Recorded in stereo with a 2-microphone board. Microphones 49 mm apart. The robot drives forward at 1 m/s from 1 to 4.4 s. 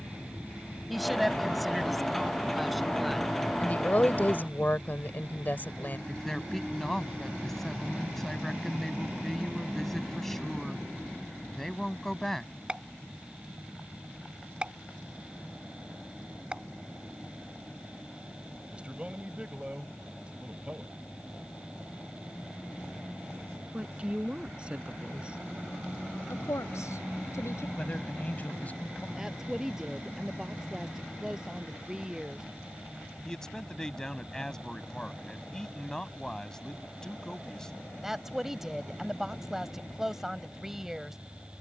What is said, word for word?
He should have considered his own propulsion plan. In the early days of work on the incandescent lamp. If they're beaten off at the settlements, I reckon they will pay you a visit for sure. They won't go back. Mister Bonamy Bigelow, a little poet. What do you want? Said the voice. A corpse. To be t- Whether an angel is going to come. That's what he did, and the box lasted close on to three years. He had spent the day down at Asbury Park and had eaten not wisely, but too copiously. That's what he did, and the box lasted close on to three years.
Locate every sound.
0.9 s a woman speaking: centre (ahead or behind)
3.6 s a woman speaking: 35° left (ahead or behind); by 6.0 s 40° left (ahead or behind)
6.1 s a woman speaking: 5° left (ahead or behind)
12.7 s a pop: 20° right (ahead or behind)
18.7 s a man speaking: 25° right (ahead or behind)
23.7 s a woman speaking: 20° right (ahead or behind)
26.3 s a woman speaking: 80° left
27.8 s a man speaking: 35° left (ahead or behind)
29.2 s a woman speaking: 10° right (ahead or behind)
33.2 s a man speaking: 15° left (ahead or behind)
38.0 s a woman speaking: 10° right (ahead or behind)